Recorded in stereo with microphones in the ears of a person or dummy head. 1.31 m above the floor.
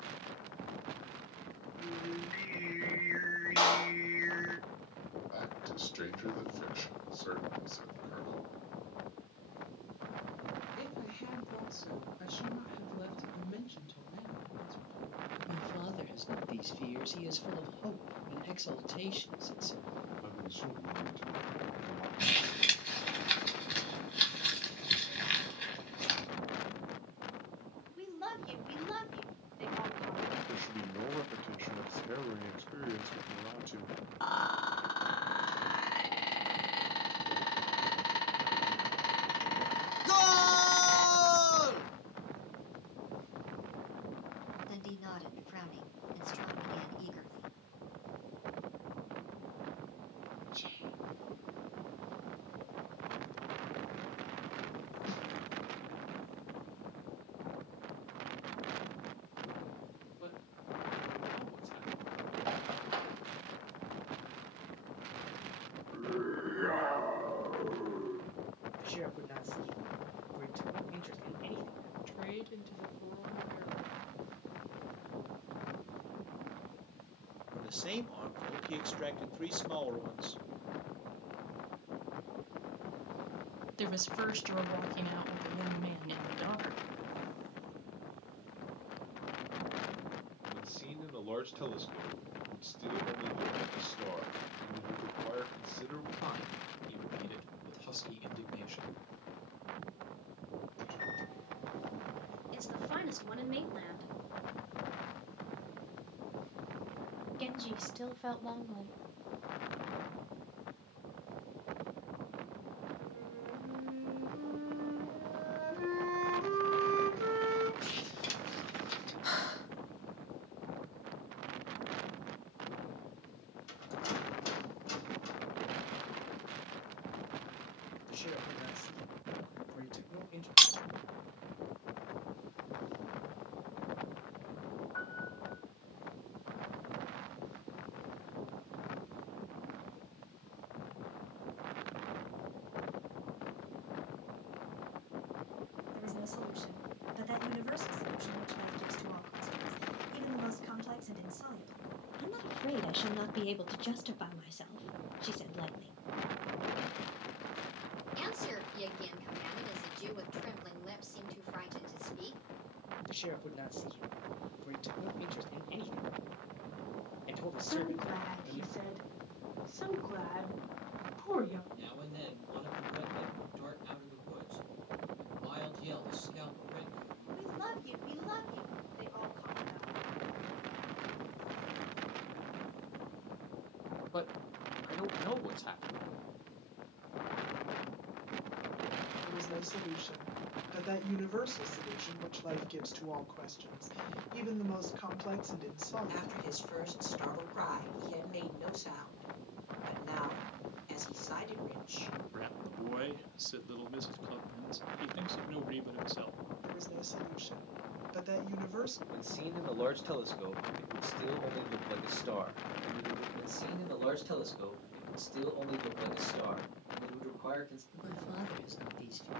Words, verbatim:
Back to Stranger Than Fish, Sir, said the Colonel. If I had thought so, I should not have left it unmentioned till now, answered Tom. My father has not these fears. He is full of hope and exultation, said Sarah. I will show you how to come up. We love you, we love you, they all called. There should be no repetition of this harrowing experience with Muratu. Goal! Dundee nodded, frowning, and Strong began eagerly. The sheriff would not sleep, for he took no interest in anything that betrayed into the horrible error. From the same envelope, he extracted three smaller ones. There was first your walking out with a young man in the dark. When seen in a large telescope, would still only look like a star, and it would require considerable time, he repeated with husky indignation. It's the finest one in Maitland. Genji still felt lonely. The sheriff would not see him, for he took no interest. There was no solution, but that universal solution which life gives to all questions, even the most complex and insoluble. I'm not afraid I shall not be able to justify myself, she said lightly. Answer, he again commanded, as the Jew with trembling lips seemed too frightened to speak. The sheriff would not see him, for he took no interest in anything right now, and told his so servant... So glad, he said. So glad. Poor young... Now and then, one of the red men would dart out of the woods. With a wild yell, the scalp of Renku... We love you, we love you, they all called out. But I don't know what's happening. There was no solution, but that universal solution which life gives to all questions, even the most complex and insoluble. After his first startled cry, he had made no sound. But now, as he sighted Rich... Rat the boy, said little Missus Clubpins. He thinks of nobody but himself. There was no solution, but that universal... When seen in a large telescope, it would still only look like a star, and it would... When seen in a large telescope, it would still only look like a star, and it would require... Cons- my father has not these fears.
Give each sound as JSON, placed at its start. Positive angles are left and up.
{"t": 1.8, "sound": "singing", "side_deg": 70, "distance_m": 1.3}
{"t": 3.6, "sound": "a clap", "side_deg": 25, "distance_m": 1.2}
{"t": 5.3, "sound": "a man speaking", "side_deg": 85, "distance_m": 2.0}
{"t": 10.8, "sound": "a woman speaking", "side_deg": 55, "distance_m": 1.3}
{"t": 15.4, "sound": "a man speaking", "side_deg": 40, "distance_m": 0.9}
{"t": 20.2, "sound": "a man speaking", "side_deg": 20, "distance_m": 1.1}
{"t": 22.2, "sound": "crumpling", "side_deg": 5, "distance_m": 1.6}
{"t": 28.0, "sound": "a woman speaking", "side_deg": -5, "distance_m": 1.0}
{"t": 30.5, "sound": "a man speaking", "side_deg": -15, "distance_m": 0.8}
{"t": 34.2, "sound": "a rattle", "side_deg": 25, "distance_m": 1.4}
{"t": 40.0, "sound": "a shout", "side_deg": 60, "distance_m": 0.6}
{"t": 44.7, "sound": "a woman speaking", "side_deg": 70, "distance_m": 0.9}
{"t": 50.5, "sound": "whispering", "side_deg": -20, "distance_m": 0.9}
{"t": 55.1, "sound": "a snare drum", "side_deg": 60, "distance_m": 2.5}
{"t": 60.2, "sound": "a man speaking", "side_deg": 30, "distance_m": 1.8}
{"t": 62.5, "sound": "knocking", "side_deg": -25, "distance_m": 1.0}
{"t": 65.9, "sound": "a scream", "side_deg": -10, "distance_m": 2.0}
{"t": 68.8, "sound": "a man speaking", "side_deg": 10, "distance_m": 1.4}
{"t": 72.0, "sound": "a woman speaking", "side_deg": 60, "distance_m": 0.7}
{"t": 77.5, "sound": "a man speaking", "side_deg": -10, "distance_m": 0.7}
{"t": 83.8, "sound": "a woman speaking", "side_deg": -75, "distance_m": 0.7}
{"t": 90.5, "sound": "a man speaking", "side_deg": -10, "distance_m": 1.0}
{"t": 96.2, "sound": "a woman speaking", "side_deg": 75, "distance_m": 1.2}
{"t": 100.8, "sound": "a microwave", "side_deg": 35, "distance_m": 1.3}
{"t": 102.5, "sound": "a woman speaking", "side_deg": -65, "distance_m": 1.0}
{"t": 107.4, "sound": "a woman speaking", "side_deg": -5, "distance_m": 1.0}
{"t": 113.0, "sound": "a flute", "side_deg": -65, "distance_m": 1.1}
{"t": 117.8, "sound": "crumpling", "side_deg": 80, "distance_m": 1.5}
{"t": 119.2, "sound": "breathing", "side_deg": 75, "distance_m": 1.4}
{"t": 123.7, "sound": "a rattle", "side_deg": 80, "distance_m": 2.0}
{"t": 128.1, "sound": "a man speaking", "side_deg": 80, "distance_m": 1.8}
{"t": 130.6, "sound": "breaking glass", "side_deg": 0, "distance_m": 1.1}
{"t": 134.9, "sound": "a piano", "side_deg": 25, "distance_m": 1.4}
{"t": 145.9, "sound": "a woman speaking", "side_deg": -70, "distance_m": 1.5}
{"t": 152.2, "sound": "a woman speaking", "side_deg": 30, "distance_m": 0.9}
{"t": 158.2, "sound": "a woman speaking", "side_deg": 5, "distance_m": 2.5}
{"t": 163.1, "sound": "a man speaking", "side_deg": 25, "distance_m": 0.8}
{"t": 167.6, "sound": "a woman speaking", "side_deg": 20, "distance_m": 2.5}
{"t": 171.7, "sound": "a man speaking", "side_deg": -65, "distance_m": 2.0}
{"t": 177.3, "sound": "a woman speaking", "side_deg": -20, "distance_m": 1.8}
{"t": 184.1, "sound": "a man speaking", "side_deg": 20, "distance_m": 0.6}
{"t": 189.2, "sound": "a woman speaking", "side_deg": -5, "distance_m": 2.0}
{"t": 196.1, "sound": "a woman speaking", "side_deg": 80, "distance_m": 2.0}
{"t": 202.3, "sound": "a man speaking", "side_deg": -75, "distance_m": 0.7}
{"t": 206.6, "sound": "a woman speaking", "side_deg": -60, "distance_m": 0.9}
{"t": 209.1, "sound": "a man speaking", "side_deg": -10, "distance_m": 0.8}
{"t": 213.3, "sound": "a man speaking", "side_deg": -65, "distance_m": 1.5}
{"t": 217.9, "sound": "a man speaking", "side_deg": 75, "distance_m": 1.8}